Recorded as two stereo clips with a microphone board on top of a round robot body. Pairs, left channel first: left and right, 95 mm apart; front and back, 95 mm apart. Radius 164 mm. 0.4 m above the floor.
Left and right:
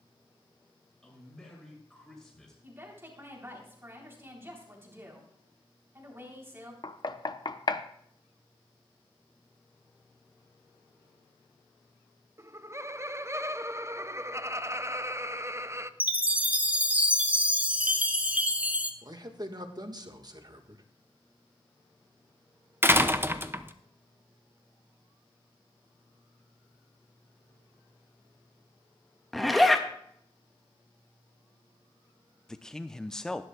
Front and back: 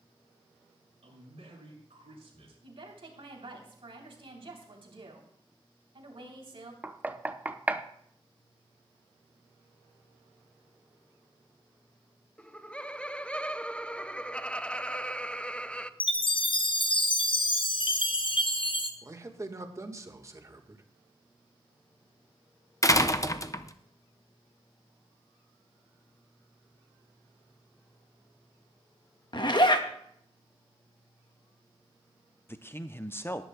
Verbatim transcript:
A Merry Christmas. You better take my advice, for I understand just what to do. And away sailed... Why have they not done so, said Herbert. The king himself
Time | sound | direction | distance
1.0 | a man speaking | 175° left | 6 m
2.6 | a woman speaking | 155° right | 3.5 m
6.8 | knocking | 110° left | 1.0 m
12.4 | laughter | 70° right | 0.8 m
16.0 | a chime | 15° right | 1.3 m
19.0 | a man speaking | 125° right | 1.5 m
22.8 | a door slam | 35° right | 0.9 m
29.3 | a zipper | straight ahead | 1.5 m
32.5 | a man speaking | 15° left | 0.8 m